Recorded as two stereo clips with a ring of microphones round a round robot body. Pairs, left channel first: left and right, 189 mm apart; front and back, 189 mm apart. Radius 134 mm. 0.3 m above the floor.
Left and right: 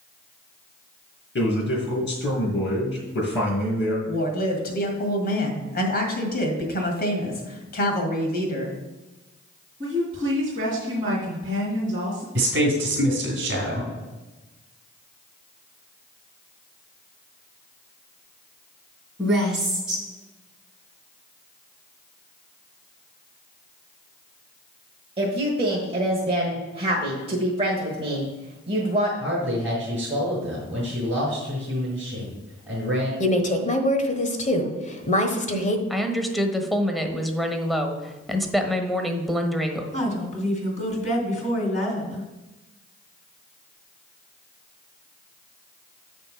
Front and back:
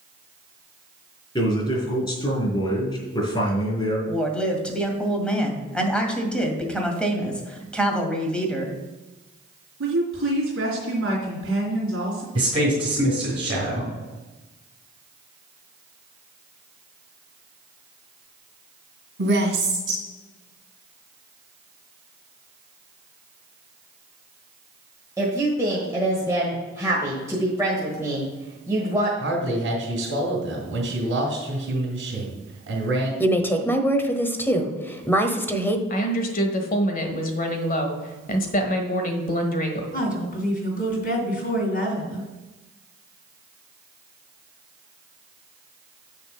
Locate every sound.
1.4 s a man speaking: 65° left, 4.5 m
4.1 s a woman speaking: 85° left, 2 m
9.8 s a woman speaking: 160° right, 2.5 m
12.3 s a man speaking: 110° right, 3 m
19.2 s a woman speaking: straight behind, 3 m
25.2 s a woman speaking: 120° right, 1.5 m
29.2 s a man speaking: 175° right, 3 m
33.2 s a woman speaking: 75° left, 1.2 m
35.9 s a woman speaking: straight ahead, 1.3 m
39.9 s a woman speaking: 40° left, 3.5 m